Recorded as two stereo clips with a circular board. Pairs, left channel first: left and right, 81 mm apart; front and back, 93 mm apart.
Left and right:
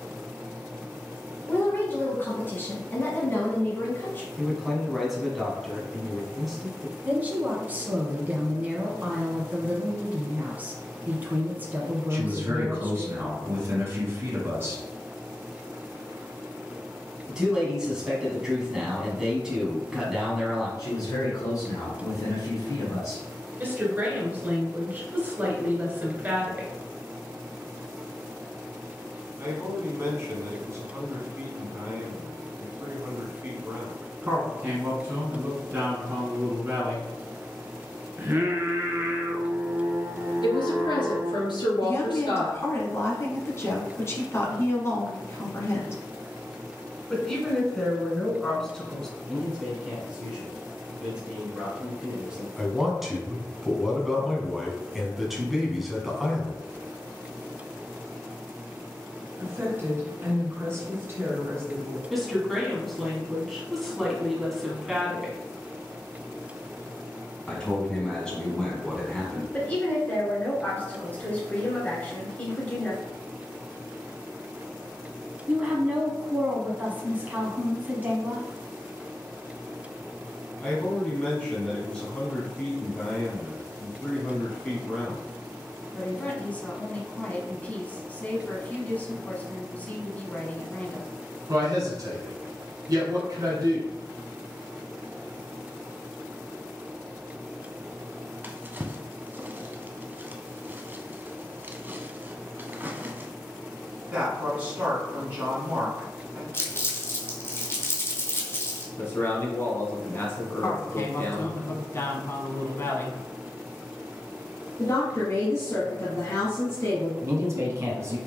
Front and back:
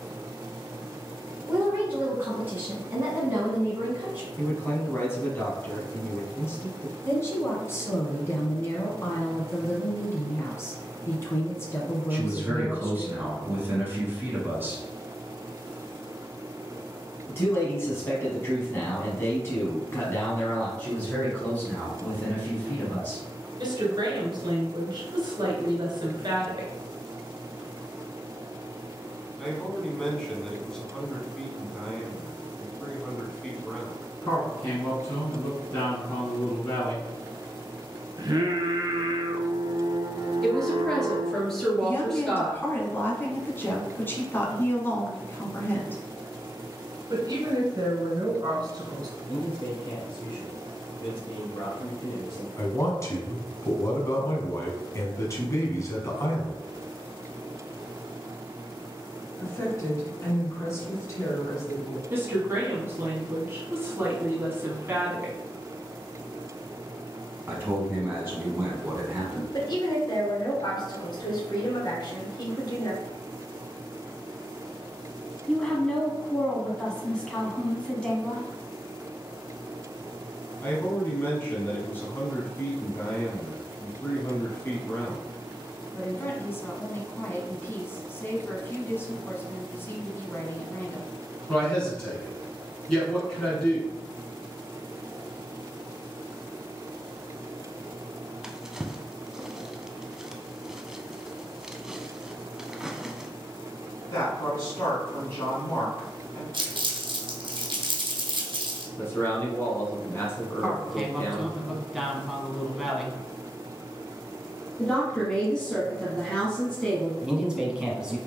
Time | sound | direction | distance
1.5 | a woman speaking | 130° left | 1.1 m
4.4 | a man speaking | straight ahead | 1.4 m
7.0 | a woman speaking | 40° right | 1.3 m
12.1 | a man speaking | 125° right | 1.7 m
17.3 | a man speaking | 20° right | 1.3 m
20.8 | a man speaking | 65° left | 1.8 m
23.6 | a woman speaking | 155° right | 2 m
29.4 | a man speaking | 80° right | 1.6 m
34.2 | a man speaking | 35° right | 1.4 m
38.2 | singing | 145° right | 0.8 m
40.4 | a woman speaking | 85° left | 2.5 m
41.8 | a woman speaking | 55° left | 1.3 m
47.1 | a woman speaking | 170° left | 1.8 m
49.2 | a man speaking | 10° right | 1.9 m
52.6 | a man speaking | 5° right | 1.2 m
59.4 | a woman speaking | 45° right | 2.5 m
62.1 | a woman speaking | straight behind | 1.6 m
67.5 | a man speaking | 160° left | 1.1 m
69.5 | a woman speaking | 25° left | 2.5 m
75.5 | a woman speaking | 60° right | 1.0 m
80.6 | a man speaking | 30° left | 1.1 m
85.9 | a woman speaking | 40° left | 1.1 m
91.5 | a man speaking | 80° right | 1.7 m
98.4 | a drawer | 105° right | 0.6 m
104.1 | a man speaking | 35° right | 1.8 m
106.5 | crumpling | 150° left | 1.3 m
109.0 | a man speaking | 50° left | 1.6 m
110.6 | a man speaking | 95° left | 1.1 m
114.8 | a woman speaking | 75° left | 1.2 m
117.2 | a man speaking | 105° right | 1.4 m